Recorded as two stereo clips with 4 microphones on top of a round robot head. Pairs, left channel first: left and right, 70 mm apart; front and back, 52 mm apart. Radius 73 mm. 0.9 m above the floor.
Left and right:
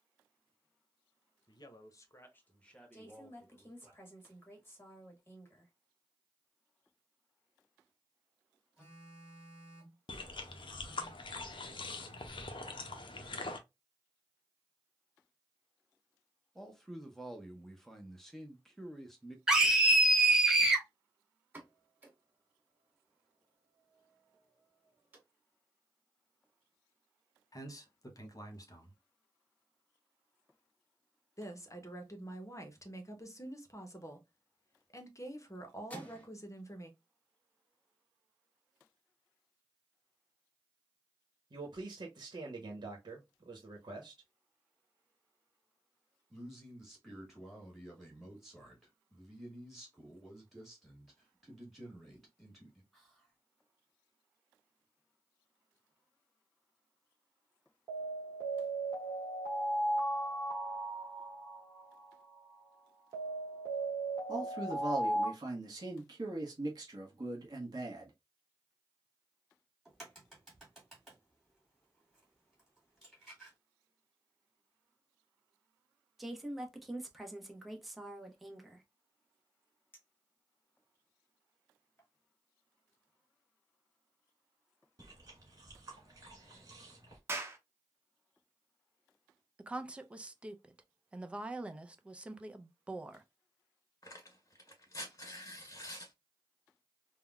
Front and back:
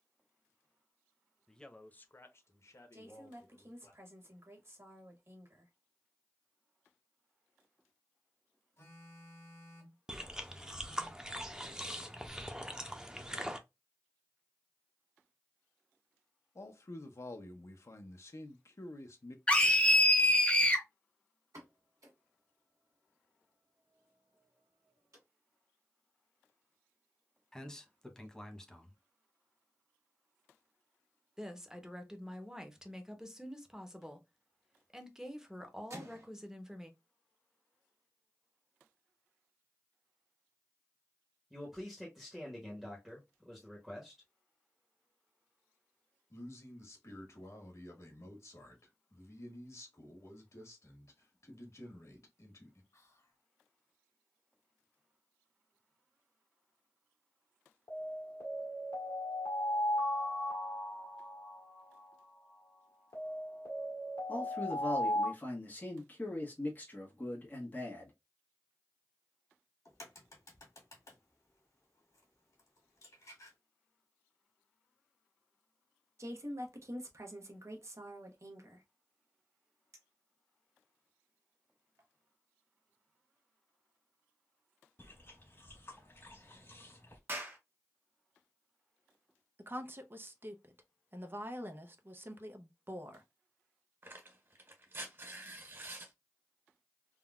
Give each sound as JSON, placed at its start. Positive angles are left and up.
{"t": 1.5, "sound": "a man speaking", "azimuth_deg": 75, "distance_m": 0.7}
{"t": 2.9, "sound": "a woman speaking", "azimuth_deg": 145, "distance_m": 1.5}
{"t": 8.8, "sound": "a phone buzzing", "azimuth_deg": -10, "distance_m": 1.8}
{"t": 10.1, "sound": "chewing", "azimuth_deg": 100, "distance_m": 0.5}
{"t": 16.6, "sound": "a man speaking", "azimuth_deg": 5, "distance_m": 0.5}
{"t": 19.5, "sound": "a scream", "azimuth_deg": -25, "distance_m": 0.9}
{"t": 21.5, "sound": "a pop", "azimuth_deg": -160, "distance_m": 1.5}
{"t": 27.5, "sound": "a man speaking", "azimuth_deg": 70, "distance_m": 0.9}
{"t": 31.4, "sound": "a woman speaking", "azimuth_deg": 100, "distance_m": 0.8}
{"t": 35.9, "sound": "a microwave", "azimuth_deg": 160, "distance_m": 1.0}
{"t": 41.5, "sound": "a man speaking", "azimuth_deg": -95, "distance_m": 0.9}
{"t": 46.3, "sound": "a man speaking", "azimuth_deg": 0, "distance_m": 1.5}
{"t": 52.9, "sound": "whispering", "azimuth_deg": 0, "distance_m": 1.4}
{"t": 57.9, "sound": "an alarm", "azimuth_deg": -40, "distance_m": 1.4}
{"t": 64.3, "sound": "a man speaking", "azimuth_deg": -65, "distance_m": 1.4}
{"t": 69.8, "sound": "a crack", "azimuth_deg": 0, "distance_m": 1.8}
{"t": 76.2, "sound": "a woman speaking", "azimuth_deg": 180, "distance_m": 0.9}
{"t": 79.9, "sound": "a clink", "azimuth_deg": 150, "distance_m": 1.0}
{"t": 85.0, "sound": "chewing", "azimuth_deg": -50, "distance_m": 1.8}
{"t": 87.3, "sound": "a clap", "azimuth_deg": -145, "distance_m": 0.8}
{"t": 89.6, "sound": "a woman speaking", "azimuth_deg": -160, "distance_m": 0.6}
{"t": 94.0, "sound": "tearing paper", "azimuth_deg": 135, "distance_m": 1.6}